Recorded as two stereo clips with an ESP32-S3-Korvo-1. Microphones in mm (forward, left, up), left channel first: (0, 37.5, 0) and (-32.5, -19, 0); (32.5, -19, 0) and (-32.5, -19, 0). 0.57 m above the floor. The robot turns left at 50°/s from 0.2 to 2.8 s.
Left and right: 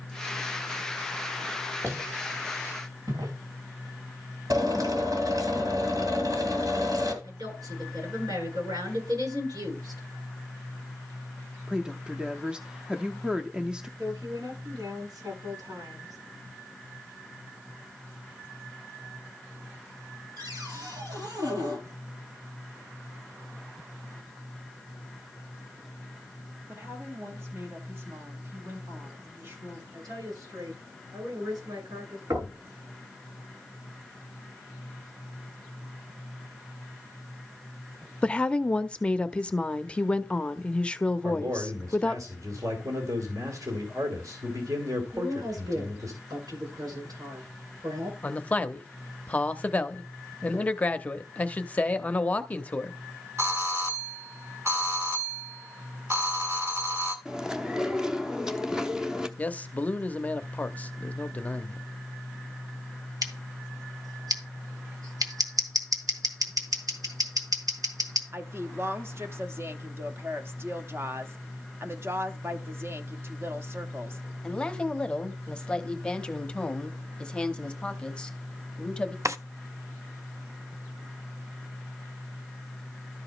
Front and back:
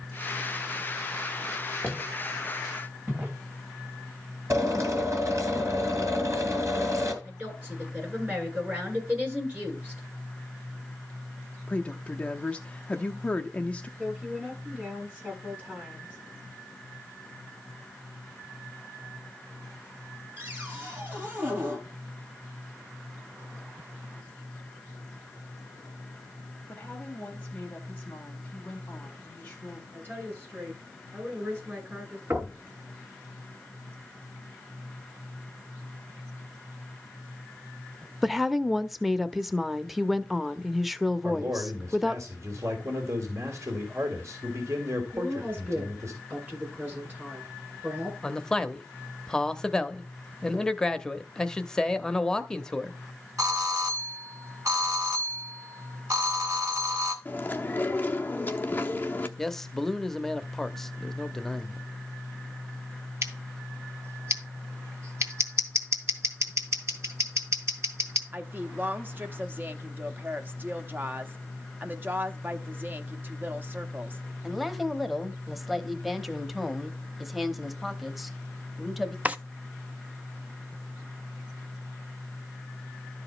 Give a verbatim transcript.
I don't see the good of a merry-go-round if it isn't used. Pray, Doctor Danvers, have you heard any stories? Though he went up and down several times. But having once made up his mind, he went on in the shrill. I'll tell you straight, I wouldn't risk my carcass. But having once made up his mind, he went on in his shrill voice. Our Lord in this without... passage is like one of those masterly artists who begin their portrait painting with this up to the present time. Perhaps on the flyleaf, Paul Savelli, an undergraduate, I should say, on a walking tour. Yes, Balloon is a man of parts. There's no denying it. I feed long strips of zinc into a pair of steel jaws, and the jaws bite the zinc into little circles. And laughing a little, in a slightly bantering tone, his hands in his pockets, Rouletabille...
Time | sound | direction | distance
1.8 | footsteps | 65° right | 9 m
4.5 | a drill | 140° right | 3.5 m
7.2 | a woman speaking | 115° right | 8 m
11.7 | a woman speaking | 55° right | 0.7 m
14.0 | a woman speaking | 110° right | 8.5 m
20.4 | a cupboard door | 115° right | 5 m
26.7 | a woman speaking | 70° right | 3.5 m
29.9 | a woman speaking | 115° right | 8.5 m
32.3 | knocking | 135° right | 4.5 m
38.2 | a woman speaking | 95° left | 0.6 m
41.2 | a man speaking | 145° right | 2.5 m
45.1 | a woman speaking | 115° right | 9.5 m
48.2 | a man speaking | 60° left | 0.7 m
53.4 | a doorbell | 155° right | 2.5 m
57.2 | chewing | 45° right | 0.9 m
59.4 | a man speaking | 75° left | 0.6 m
63.2 | scissors | 135° right | 1.8 m
68.3 | a woman speaking | 140° right | 1.0 m
74.4 | a woman speaking | 95° left | 1.0 m
79.2 | a drawer | 120° right | 0.7 m